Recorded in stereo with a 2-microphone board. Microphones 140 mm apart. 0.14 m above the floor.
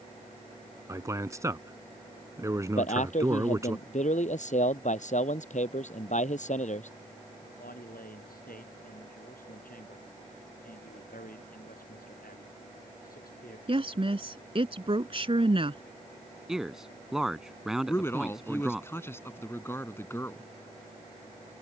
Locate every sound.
0.9 s a man speaking: 20° right (ahead or behind)
2.8 s a man speaking: 60° left (ahead or behind)
7.4 s a man speaking: 85° left
13.7 s a woman speaking: 40° right (ahead or behind)
16.5 s a man speaking: 5° right (ahead or behind)
17.9 s a man speaking: 15° left (ahead or behind)